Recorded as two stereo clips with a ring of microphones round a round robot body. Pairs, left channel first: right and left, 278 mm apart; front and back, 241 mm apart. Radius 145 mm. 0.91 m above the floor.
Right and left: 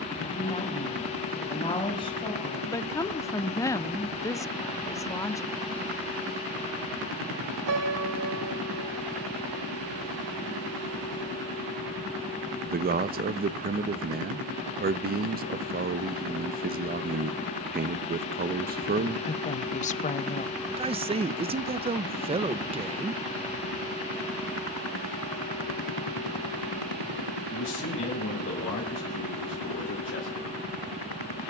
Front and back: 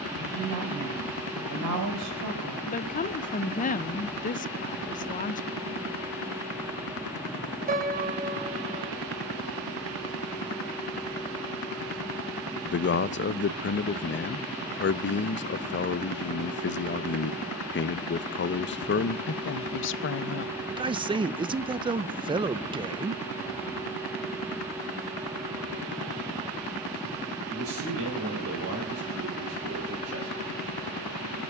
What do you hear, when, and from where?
0.2 s a woman speaking: 165° right, 5 m
2.7 s a woman speaking: 20° right, 0.5 m
7.7 s a piano: 125° left, 1.7 m
12.7 s a man speaking: 35° left, 0.7 m
19.3 s a woman speaking: 30° right, 0.5 m
20.7 s a man speaking: 135° left, 0.5 m
27.5 s a man speaking: 140° right, 5 m